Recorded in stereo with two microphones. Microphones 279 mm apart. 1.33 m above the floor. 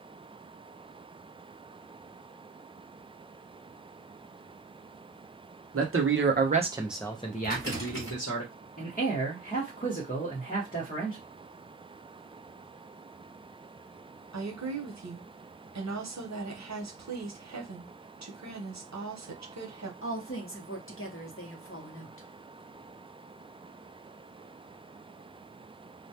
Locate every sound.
5.7 s a man speaking: 55° right (ahead or behind), 0.8 m; by 8.4 s 65° left (ahead or behind), 1.0 m
7.4 s a rattle: 50° left (ahead or behind), 1.2 m
8.8 s a man speaking: 30° left (ahead or behind), 0.8 m
14.3 s a woman speaking: 70° right (ahead or behind), 0.8 m
20.0 s a woman speaking: 50° left (ahead or behind), 0.8 m